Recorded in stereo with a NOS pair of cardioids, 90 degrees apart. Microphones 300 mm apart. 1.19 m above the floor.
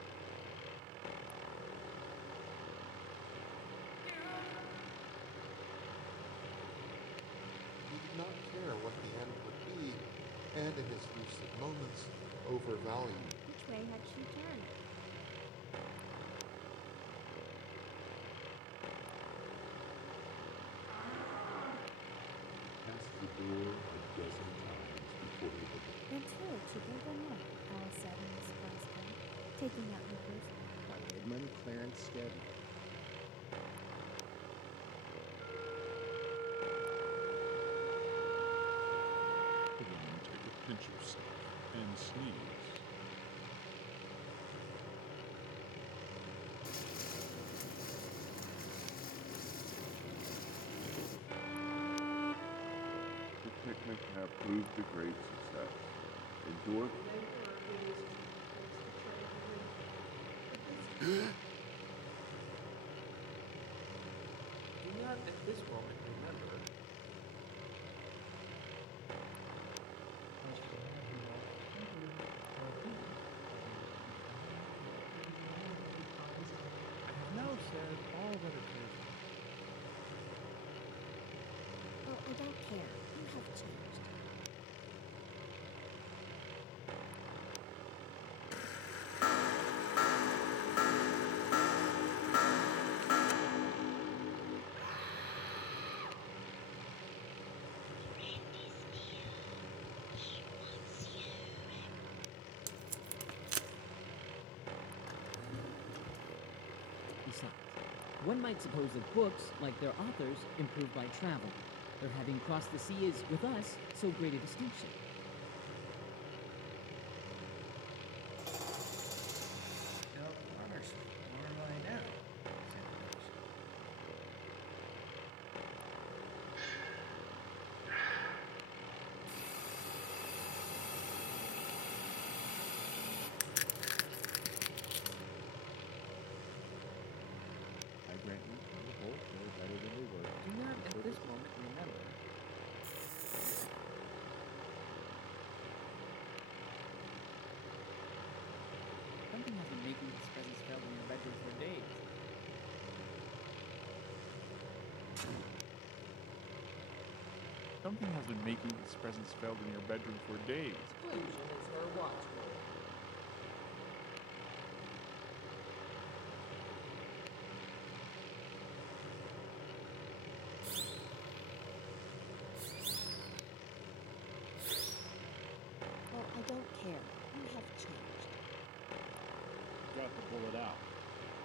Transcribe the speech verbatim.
He did not care what the end would be, and in his lucid moments, overvalued. Which way had she turned? Past the door a dozen times before he began. Until together night, Alice said in Miss Preston, taking out her purse. By Edmund Clarence Stedman. Take a pinch of snuff and sneeze. The picnic had proved a great success. And Dorothy do not at this moment remember. I have now said all that occurs. Oh, I don't care. You have changed. One might suppose that books, like their authors, improve by travel. Their having crossed the sea is, with us, so great a distinction. No, honors, nor am I now. I grant you, the whole no better than they were. Do not at this moment remember. Something has been making this presence felt in your bedroom for days. Something has been making its presence felt in your bedroom for days. Exclusion is her watchword. I don't care. You have changed. Got the bullet out.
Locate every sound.
4.0 s singing: 10° left, 8.5 m
7.9 s a man speaking: 15° right, 3.5 m
13.5 s a woman speaking: 70° right, 1.1 m
20.9 s a shout: 65° right, 9 m
22.8 s a man speaking: 30° left, 3.5 m
26.1 s a woman speaking: 5° right, 2.0 m
30.9 s a man speaking: straight ahead, 1.7 m
35.4 s a flute: 35° right, 7.5 m
39.8 s a man speaking: 50° right, 0.6 m
46.6 s footsteps: 30° left, 3.5 m
51.3 s a violin: 5° left, 1.8 m
53.4 s a man speaking: 10° right, 2 m
57.0 s a woman speaking: 60° right, 5 m
61.0 s a gasp: 65° right, 0.7 m
64.7 s a man speaking: 60° right, 3.5 m
70.4 s a man speaking: 45° right, 7 m
75.1 s a woman speaking: 55° right, 6 m
77.1 s a man speaking: 30° right, 0.7 m
82.1 s a woman speaking: 40° left, 1.1 m
88.5 s a chime: 50° left, 0.6 m
94.7 s a scream: 35° right, 6.5 m
98.0 s whispering: 20° left, 0.7 m
102.7 s tape being pulled: 50° right, 1.5 m
105.1 s a drawer: 35° left, 4.5 m
107.3 s a man speaking: 40° left, 0.7 m
118.4 s hammering: 10° right, 7.5 m
120.1 s a man speaking: 35° right, 7 m
126.6 s breathing: 45° right, 4 m
129.3 s a hiss: 25° left, 6 m
133.4 s a crack: 55° left, 0.9 m
138.1 s a man speaking: 25° left, 1.0 m
140.3 s a man speaking: 35° right, 1.3 m
142.8 s a zipper: 45° right, 0.9 m
149.3 s a man speaking: 35° left, 1.1 m
155.2 s a gunshot: 55° right, 3 m
157.8 s a man speaking: straight ahead, 0.7 m
160.9 s a woman speaking: 20° left, 4.5 m
170.6 s a siren: 50° right, 6 m
176.1 s a woman speaking: 20° left, 0.5 m
179.9 s a man speaking: 20° right, 1.3 m